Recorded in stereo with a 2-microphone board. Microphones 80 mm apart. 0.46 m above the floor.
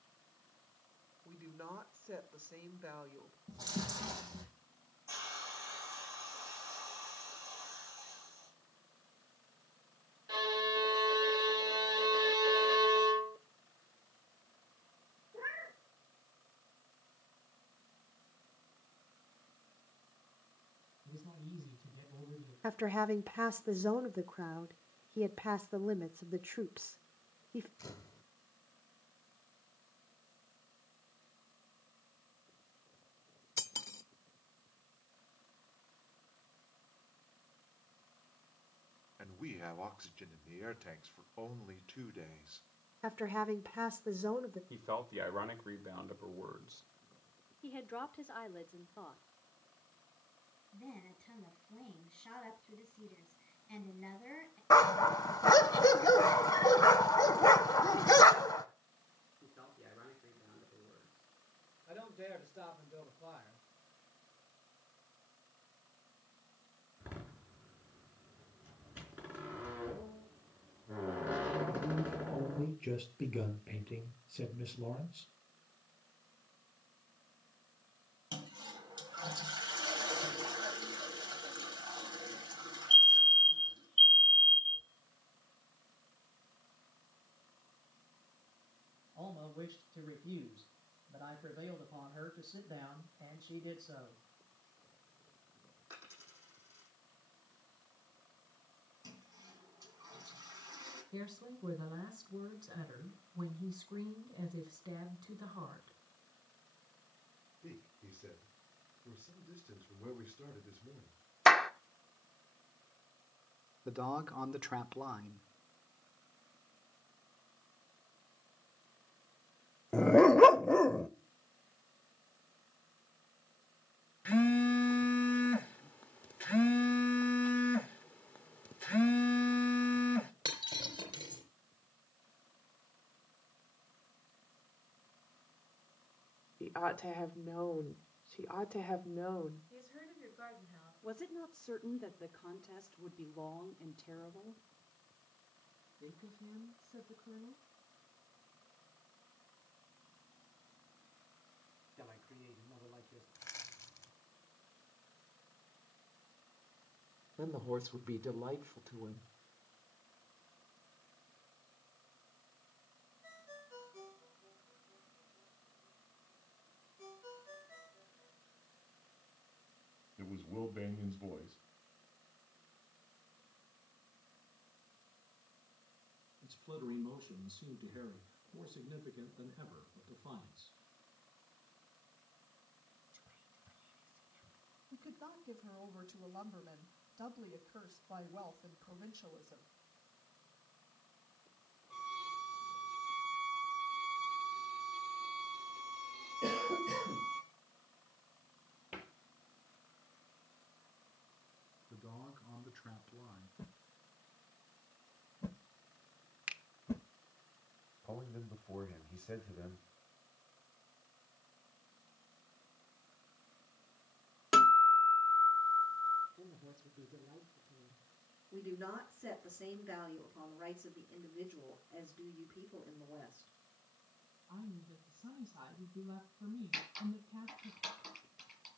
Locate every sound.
1.2 s a woman speaking: 25° right (ahead or behind), 1.7 m
3.5 s chewing: 55° right (ahead or behind), 4.5 m
5.1 s a hiss: 35° right (ahead or behind), 7.5 m
10.3 s a violin: 55° right (ahead or behind), 0.6 m
15.3 s a cat meowing: 40° right (ahead or behind), 2.5 m
21.1 s a man speaking: 70° right (ahead or behind), 5 m
22.6 s a woman speaking: 25° right (ahead or behind), 0.8 m
27.8 s a camera shutter: 45° left (ahead or behind), 1.0 m
33.6 s cutlery clinking: 45° left (ahead or behind), 0.6 m
39.2 s a man speaking: 15° right (ahead or behind), 1.4 m
43.0 s a woman speaking: 25° right (ahead or behind), 1.3 m
44.7 s a man speaking: 50° right (ahead or behind), 1.8 m
47.6 s a woman speaking: 20° left (ahead or behind), 0.8 m
50.7 s a woman speaking: 5° left (ahead or behind), 4.5 m
54.7 s a dog barking: 50° left (ahead or behind), 1.0 m
59.4 s a man speaking: 15° right (ahead or behind), 5.5 m
61.9 s a man speaking: 15° right (ahead or behind), 8.5 m
67.0 s a door slam: 20° right (ahead or behind), 4.5 m
71.7 s a man speaking: centre (ahead or behind), 8 m
78.3 s a toilet flushing: 70° right (ahead or behind), 1.8 m
82.9 s a fire alarm: 5° left (ahead or behind), 2 m
89.2 s a man speaking: 55° right (ahead or behind), 3 m
95.9 s a dropped coin: 25° right (ahead or behind), 9 m
99.0 s a toilet flushing: 55° right (ahead or behind), 3 m
101.1 s a woman speaking: 65° right (ahead or behind), 5 m
107.6 s a man speaking: 20° right (ahead or behind), 7 m
111.5 s a clap: 5° left (ahead or behind), 0.6 m
113.8 s a man speaking: 10° right (ahead or behind), 1.0 m
119.9 s a dog barking: 10° left (ahead or behind), 0.6 m
124.2 s a phone buzzing: 20° left (ahead or behind), 0.7 m
130.4 s breaking glass: 75° right (ahead or behind), 4.5 m
136.6 s a woman speaking: 20° left (ahead or behind), 1.1 m
139.7 s a woman speaking: 10° right (ahead or behind), 6 m
141.0 s a woman speaking: 10° left (ahead or behind), 1.1 m
146.0 s a woman speaking: 50° right (ahead or behind), 5 m
152.0 s a man speaking: 20° right (ahead or behind), 4 m
153.3 s crushing: 40° left (ahead or behind), 0.8 m
157.4 s a woman speaking: 30° right (ahead or behind), 1.6 m
163.2 s a ringtone: 25° right (ahead or behind), 7 m
170.2 s a man speaking: 15° right (ahead or behind), 1.9 m
176.4 s a man speaking: 80° right, 4 m
183.1 s whispering: 20° right (ahead or behind), 0.8 m
184.9 s a woman speaking: 55° right (ahead or behind), 2 m
191.9 s a violin: 5° right (ahead or behind), 2.5 m
196.4 s a cough: 5° right (ahead or behind), 9.5 m
198.9 s a cupboard door: 15° right (ahead or behind), 4.5 m
201.9 s a man speaking: 5° left (ahead or behind), 4 m
203.6 s a whoosh: 35° left (ahead or behind), 0.5 m
206.5 s a finger snap: 20° right (ahead or behind), 0.6 m
208.0 s a man speaking: 15° left (ahead or behind), 1.9 m
214.5 s a guitar: centre (ahead or behind), 1.4 m
216.4 s a woman speaking: 65° right (ahead or behind), 5 m
218.5 s a woman speaking: 25° right (ahead or behind), 6 m
224.5 s a woman speaking: 70° right (ahead or behind), 4 m
226.7 s typing on a keyboard: centre (ahead or behind), 8 m